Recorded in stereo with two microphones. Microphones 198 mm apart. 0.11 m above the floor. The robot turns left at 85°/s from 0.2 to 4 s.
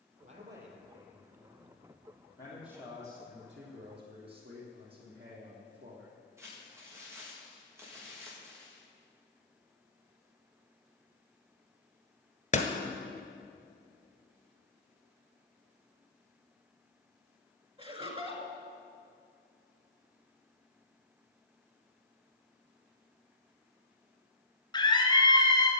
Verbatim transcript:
Random shots and the two girls were asleep on some hay on the floor.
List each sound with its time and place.
0.2 s a man speaking: 135° right, 2.5 m; by 1.8 s 95° left, 2.5 m
2.4 s a man speaking: 20° left, 3.5 m; by 6.1 s 120° right, 3.5 m
6.4 s crumpling: 15° right (ahead or behind), 4.5 m
12.5 s a door slam: 40° left (ahead or behind), 1.2 m
17.8 s laughter: 30° right (ahead or behind), 1.7 m
24.7 s a scream: 20° left (ahead or behind), 1.3 m